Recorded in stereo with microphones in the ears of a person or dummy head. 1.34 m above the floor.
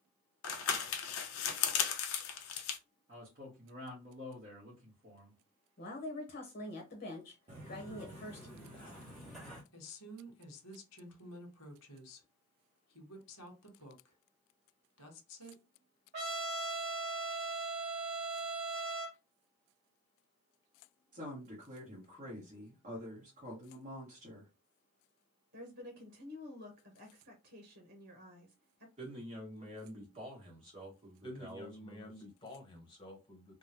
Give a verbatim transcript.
I was poking around below there looking for him. While they were tussling at the bench, dragging it first. As soon as this gentleman approaches, he whips out the book, dusts it, some declared him crazy, others called him a monster. There's been a continual look of expectation in your eyes. Then the young man bethought himself of the talisman. Then the young man bethought himself of the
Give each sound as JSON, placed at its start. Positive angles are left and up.
{"t": 0.4, "sound": "crumpling", "side_deg": 75, "distance_m": 0.7}
{"t": 3.1, "sound": "a man speaking", "side_deg": -35, "distance_m": 1.4}
{"t": 5.8, "sound": "a woman speaking", "side_deg": 40, "distance_m": 0.9}
{"t": 7.5, "sound": "footsteps", "side_deg": -25, "distance_m": 1.4}
{"t": 9.7, "sound": "a woman speaking", "side_deg": 70, "distance_m": 0.9}
{"t": 16.1, "sound": "a trumpet", "side_deg": -35, "distance_m": 1.3}
{"t": 21.1, "sound": "a woman speaking", "side_deg": -35, "distance_m": 1.5}
{"t": 25.5, "sound": "a woman speaking", "side_deg": -55, "distance_m": 0.7}
{"t": 29.0, "sound": "a man speaking", "side_deg": -30, "distance_m": 1.7}
{"t": 31.2, "sound": "a man speaking", "side_deg": 20, "distance_m": 1.1}